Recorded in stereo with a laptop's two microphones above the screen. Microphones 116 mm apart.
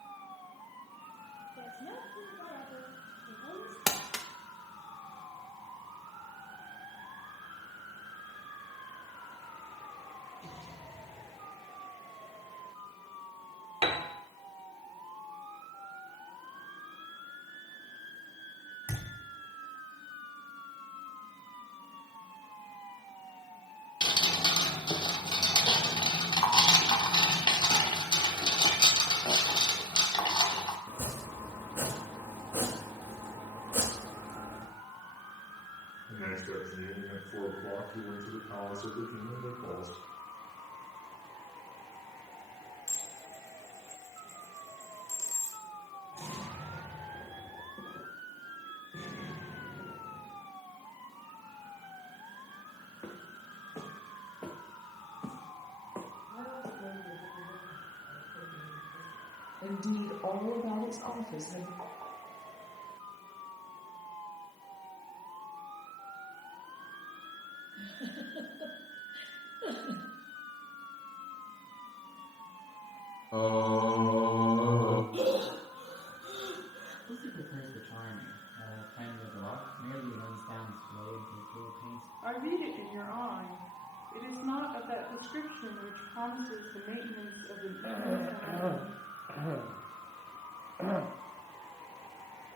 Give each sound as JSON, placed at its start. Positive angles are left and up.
{"t": 1.6, "sound": "a woman speaking", "side_deg": 70, "distance_m": 1.0}
{"t": 3.9, "sound": "crumpling", "side_deg": 0, "distance_m": 0.6}
{"t": 10.4, "sound": "an explosion", "side_deg": 70, "distance_m": 3.0}
{"t": 13.8, "sound": "a piano", "side_deg": -60, "distance_m": 1.0}
{"t": 18.9, "sound": "a thud", "side_deg": 15, "distance_m": 2.5}
{"t": 24.0, "sound": "dripping", "side_deg": 40, "distance_m": 0.7}
{"t": 30.9, "sound": "chopping", "side_deg": -15, "distance_m": 1.1}
{"t": 36.1, "sound": "a man speaking", "side_deg": 35, "distance_m": 2.5}
{"t": 42.9, "sound": "dishes clattering", "side_deg": 30, "distance_m": 1.4}
{"t": 46.1, "sound": "an explosion", "side_deg": 20, "distance_m": 3.0}
{"t": 53.0, "sound": "footsteps", "side_deg": 30, "distance_m": 4.0}
{"t": 56.3, "sound": "a woman speaking", "side_deg": 55, "distance_m": 5.0}
{"t": 59.6, "sound": "a woman speaking", "side_deg": 35, "distance_m": 1.9}
{"t": 61.8, "sound": "tapping", "side_deg": -30, "distance_m": 2.0}
{"t": 67.8, "sound": "a giggle", "side_deg": -55, "distance_m": 2.5}
{"t": 73.3, "sound": "singing", "side_deg": 40, "distance_m": 0.6}
{"t": 75.1, "sound": "breathing", "side_deg": -65, "distance_m": 1.8}
{"t": 77.0, "sound": "a man speaking", "side_deg": 60, "distance_m": 5.5}
{"t": 82.2, "sound": "a woman speaking", "side_deg": -15, "distance_m": 2.5}
{"t": 87.8, "sound": "a cough", "side_deg": -15, "distance_m": 0.7}